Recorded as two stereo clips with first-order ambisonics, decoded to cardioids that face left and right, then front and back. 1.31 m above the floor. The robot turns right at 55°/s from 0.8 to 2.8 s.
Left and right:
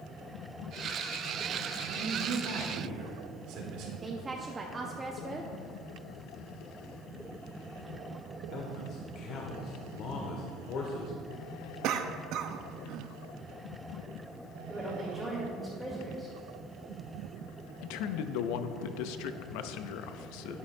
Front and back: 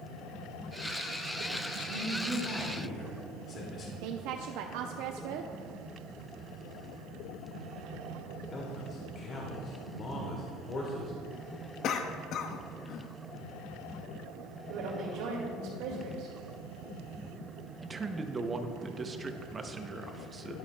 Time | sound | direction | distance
1.9 | a man speaking | 110° right | 2.5 m
4.0 | a woman speaking | 165° right | 0.5 m
8.5 | a man speaking | 55° left | 1.0 m
11.8 | a cough | 50° right | 0.5 m
14.7 | a woman speaking | straight behind | 2.0 m
17.8 | a man speaking | 105° left | 0.6 m